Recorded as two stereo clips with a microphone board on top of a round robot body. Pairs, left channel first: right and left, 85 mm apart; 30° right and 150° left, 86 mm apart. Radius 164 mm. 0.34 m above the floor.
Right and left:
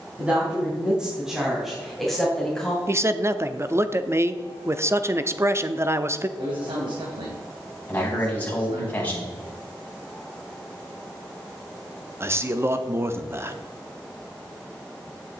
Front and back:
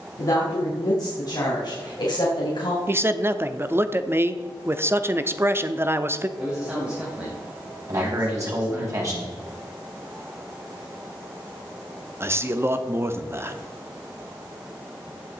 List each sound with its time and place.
0.2 s a woman speaking: 15° left, 4 m; by 2.8 s 10° right, 3 m
2.9 s a man speaking: 115° left, 0.9 m
6.4 s a man speaking: 75° left, 2.5 m
7.9 s a man speaking: 160° right, 4 m
12.2 s a man speaking: 120° left, 1.2 m